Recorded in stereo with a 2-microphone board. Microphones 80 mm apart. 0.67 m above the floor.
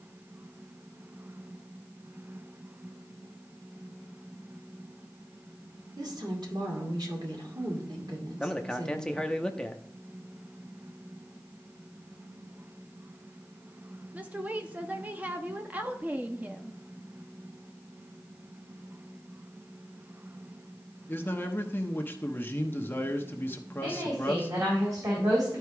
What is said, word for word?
This time tomorrow we shall be at home, thank goodness. Some of the contents he hardly looked at. Mister Waite says I may have you without paying him. Is now everything which the regime desires to be suppressed? They may suppressed? Say that I have spent most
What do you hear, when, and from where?
6.0 s a woman speaking: 60° right (ahead or behind), 2.5 m
8.4 s a man speaking: 10° left (ahead or behind), 0.7 m
14.1 s a woman speaking: 20° right (ahead or behind), 0.6 m
21.1 s a man speaking: 25° left (ahead or behind), 1.0 m
23.8 s a woman speaking: 45° right (ahead or behind), 2.5 m